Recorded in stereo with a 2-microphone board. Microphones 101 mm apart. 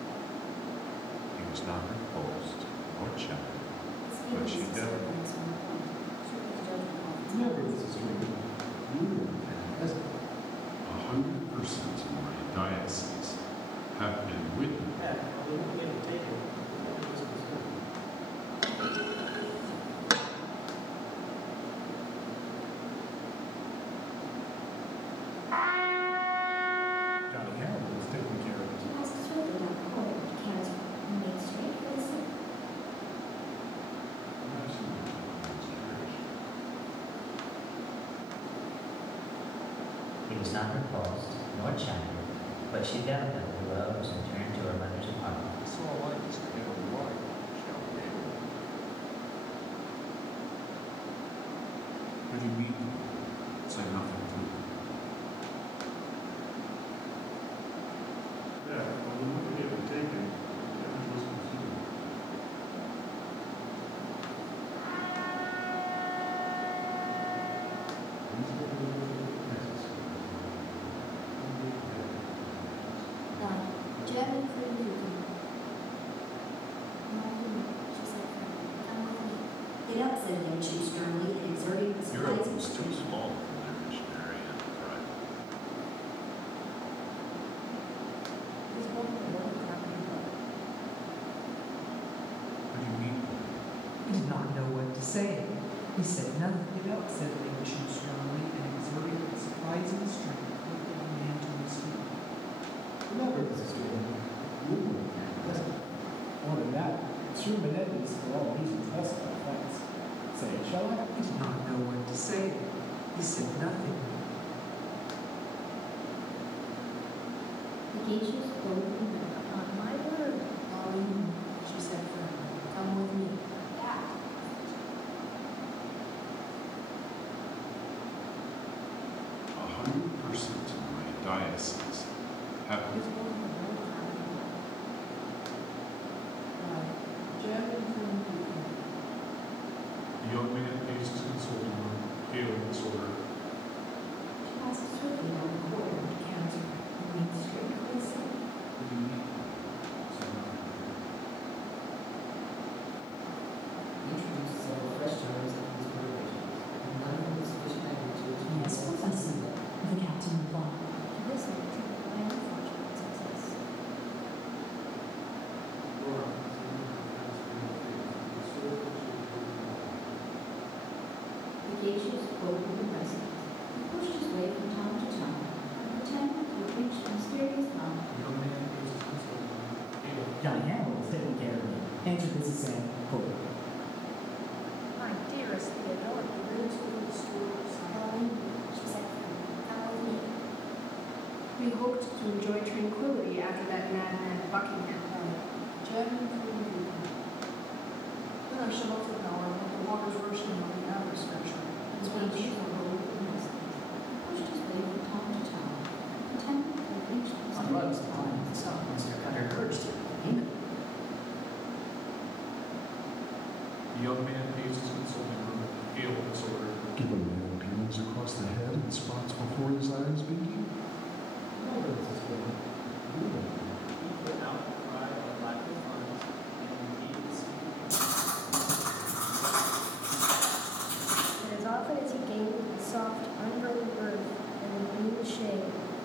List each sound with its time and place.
1.4 s a man speaking: centre (ahead or behind), 1.0 m
4.0 s a woman speaking: 20° left (ahead or behind), 1.6 m
7.3 s a man speaking: centre (ahead or behind), 3 m
10.8 s a man speaking: 5° right (ahead or behind), 2.5 m
15.0 s a man speaking: 40° right (ahead or behind), 1.8 m
18.6 s a clunk: 40° right (ahead or behind), 0.7 m
25.5 s a trumpet: 35° right (ahead or behind), 0.7 m
27.3 s a man speaking: 15° right (ahead or behind), 1.0 m
28.8 s a woman speaking: 45° left (ahead or behind), 3 m
34.4 s a man speaking: 20° right (ahead or behind), 1.4 m
40.3 s a man speaking: 10° left (ahead or behind), 1.4 m
45.6 s a man speaking: 10° left (ahead or behind), 1.3 m
52.3 s a man speaking: 35° left (ahead or behind), 1.6 m
58.6 s a man speaking: 15° right (ahead or behind), 2.5 m
64.7 s a trumpet: 70° left (ahead or behind), 3 m
68.3 s a man speaking: 35° right (ahead or behind), 3 m
73.4 s a woman speaking: 55° left (ahead or behind), 1.7 m
77.1 s a woman speaking: 40° right (ahead or behind), 3 m
79.9 s a woman speaking: 35° right (ahead or behind), 3 m
82.1 s a man speaking: 5° left (ahead or behind), 1.0 m
88.7 s a woman speaking: 30° right (ahead or behind), 1.2 m
92.7 s a man speaking: 20° left (ahead or behind), 1.2 m
94.1 s a woman speaking: 15° left (ahead or behind), 1.2 m
96.7 s a woman speaking: 15° right (ahead or behind), 1.2 m
103.1 s a man speaking: 40° left (ahead or behind), 2.5 m
106.4 s a man speaking: 20° right (ahead or behind), 1.2 m
111.2 s a woman speaking: 10° right (ahead or behind), 2 m
117.9 s a woman speaking: 70° left (ahead or behind), 3 m
119.3 s a woman speaking: 15° left (ahead or behind), 1.1 m
120.7 s a woman speaking: 45° right (ahead or behind), 2 m
123.8 s a woman speaking: 50° left (ahead or behind), 2.5 m
129.6 s a man speaking: 10° left (ahead or behind), 1.6 m
132.9 s a woman speaking: centre (ahead or behind), 1.3 m
136.6 s a woman speaking: 25° left (ahead or behind), 1.3 m
140.2 s a man speaking: 5° left (ahead or behind), 3 m
144.4 s a woman speaking: 25° left (ahead or behind), 3.5 m
148.8 s a man speaking: centre (ahead or behind), 3.5 m
154.0 s a man speaking: 40° left (ahead or behind), 3.5 m
158.5 s a woman speaking: 25° left (ahead or behind), 1.1 m
161.1 s a woman speaking: 5° right (ahead or behind), 1.1 m
166.0 s a man speaking: 25° right (ahead or behind), 2.5 m
171.7 s a woman speaking: 40° left (ahead or behind), 2 m
178.1 s a man speaking: 20° right (ahead or behind), 3 m
180.4 s a man speaking: 15° left (ahead or behind), 1.3 m
185.0 s a woman speaking: 30° left (ahead or behind), 1.1 m
186.3 s a woman speaking: 5° left (ahead or behind), 2.5 m
187.9 s a woman speaking: 40° right (ahead or behind), 1.5 m
191.6 s a woman speaking: 20° left (ahead or behind), 2 m
195.1 s a woman speaking: 30° right (ahead or behind), 1.4 m
198.5 s a woman speaking: 15° right (ahead or behind), 1.7 m
202.0 s a woman speaking: 35° right (ahead or behind), 2.5 m
207.6 s a man speaking: 25° left (ahead or behind), 2 m
213.9 s a man speaking: 20° right (ahead or behind), 1.7 m
216.8 s a man speaking: 15° left (ahead or behind), 1.0 m
221.6 s a man speaking: 35° right (ahead or behind), 3 m
224.0 s a man speaking: 40° right (ahead or behind), 2 m
227.9 s writing: 25° left (ahead or behind), 1.5 m
231.4 s a woman speaking: centre (ahead or behind), 1.1 m